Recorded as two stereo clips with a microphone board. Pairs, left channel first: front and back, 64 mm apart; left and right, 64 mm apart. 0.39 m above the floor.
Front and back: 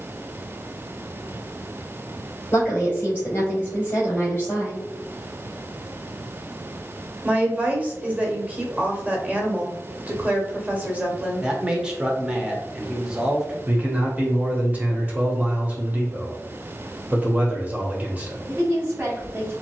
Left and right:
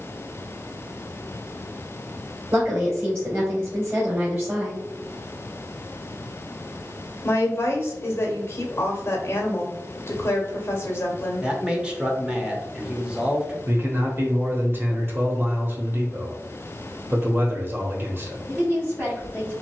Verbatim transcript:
Luckily, it seems that nothing has been said on either side. My advice is that you keep off that animal, declared Professor Zeppelin. That made Strut mad, and he resolved... We cannot be more than ten or twelve miles from the depot, but the weather is all against it. The good news spread quickly.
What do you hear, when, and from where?
2.5 s a woman speaking: 50° right, 1.8 m
7.2 s a woman speaking: 120° left, 1.2 m
11.4 s a man speaking: 130° right, 0.8 m
13.7 s a man speaking: 125° right, 1.1 m
18.5 s a woman speaking: 135° right, 1.4 m